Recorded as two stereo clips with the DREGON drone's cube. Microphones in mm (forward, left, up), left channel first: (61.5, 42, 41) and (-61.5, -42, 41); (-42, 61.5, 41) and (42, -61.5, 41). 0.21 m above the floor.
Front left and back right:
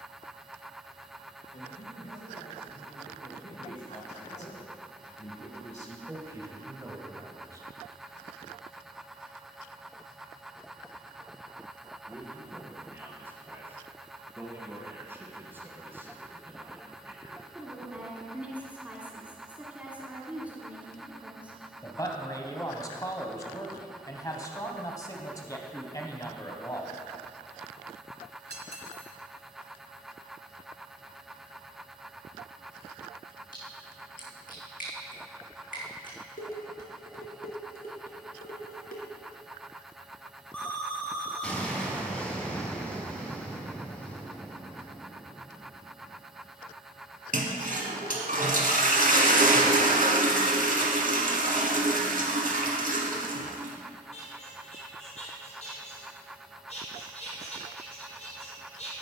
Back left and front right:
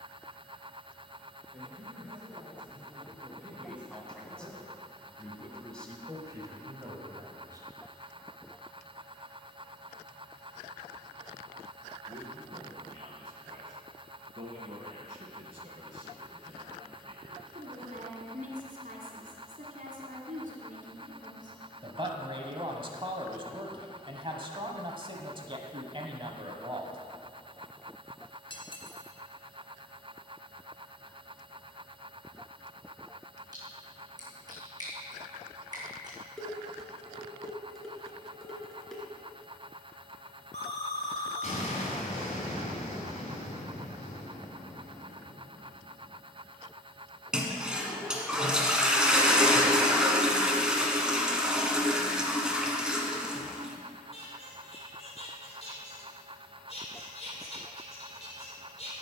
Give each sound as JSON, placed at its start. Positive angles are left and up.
{"t": 1.5, "sound": "a man speaking", "azimuth_deg": 25, "distance_m": 4.0}
{"t": 3.6, "sound": "a man speaking", "azimuth_deg": 40, "distance_m": 1.9}
{"t": 6.1, "sound": "a man speaking", "azimuth_deg": -95, "distance_m": 1.8}
{"t": 12.1, "sound": "a man speaking", "azimuth_deg": -75, "distance_m": 1.5}
{"t": 17.6, "sound": "a woman speaking", "azimuth_deg": -65, "distance_m": 1.8}
{"t": 21.8, "sound": "a man speaking", "azimuth_deg": -20, "distance_m": 1.3}
{"t": 28.5, "sound": "cutlery clinking", "azimuth_deg": 75, "distance_m": 1.6}
{"t": 33.5, "sound": "a splash", "azimuth_deg": 5, "distance_m": 2.5}
{"t": 36.4, "sound": "dishes clattering", "azimuth_deg": 40, "distance_m": 2.5}
{"t": 40.5, "sound": "an explosion", "azimuth_deg": 115, "distance_m": 2.5}
{"t": 47.3, "sound": "a toilet flushing", "azimuth_deg": -140, "distance_m": 1.5}
{"t": 54.1, "sound": "a squeak", "azimuth_deg": 75, "distance_m": 4.0}